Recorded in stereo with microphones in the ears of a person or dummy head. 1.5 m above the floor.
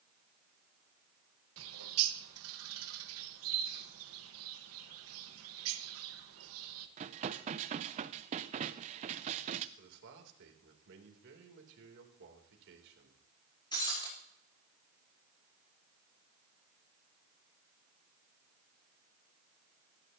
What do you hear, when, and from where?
1.6 s a bird: 85° right, 1.2 m
7.0 s dishes clattering: 30° right (ahead or behind), 0.5 m
9.8 s a man speaking: 65° right (ahead or behind), 3 m
13.7 s breaking glass: 20° left (ahead or behind), 5.5 m